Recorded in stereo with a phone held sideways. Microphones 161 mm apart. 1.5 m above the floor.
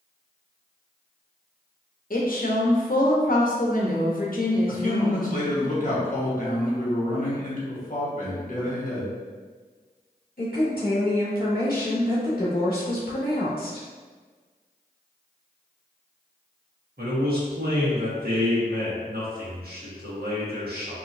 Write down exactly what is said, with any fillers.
It shone full across the window of A Virginia's few room. moments later, the lookout called down that we were running into a fog bank dead ahead. It contained the information that the divorce was pronounced. When it was plain that they meant nothing should delay their shot.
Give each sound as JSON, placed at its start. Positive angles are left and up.
{"t": 2.1, "sound": "a woman speaking", "side_deg": 65, "distance_m": 0.8}
{"t": 4.7, "sound": "a man speaking", "side_deg": 55, "distance_m": 1.2}
{"t": 10.4, "sound": "a woman speaking", "side_deg": 65, "distance_m": 1.7}
{"t": 17.0, "sound": "a man speaking", "side_deg": -75, "distance_m": 1.3}